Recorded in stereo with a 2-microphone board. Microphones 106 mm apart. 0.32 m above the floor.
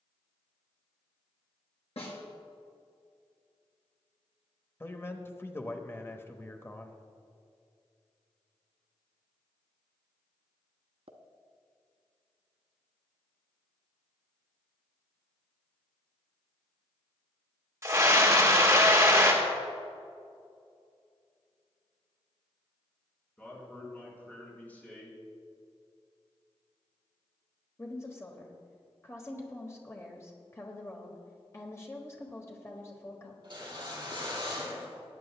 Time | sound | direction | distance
2.0 | a snare drum | 70° left (ahead or behind) | 3 m
4.8 | a man speaking | 25° left (ahead or behind) | 0.9 m
11.1 | a pop | 75° right (ahead or behind) | 0.7 m
17.8 | a scream | 25° right (ahead or behind) | 1.7 m
23.4 | a man speaking | 15° left (ahead or behind) | 4.5 m
27.8 | a woman speaking | 25° left (ahead or behind) | 1.2 m
33.4 | a whoosh | 45° right (ahead or behind) | 4 m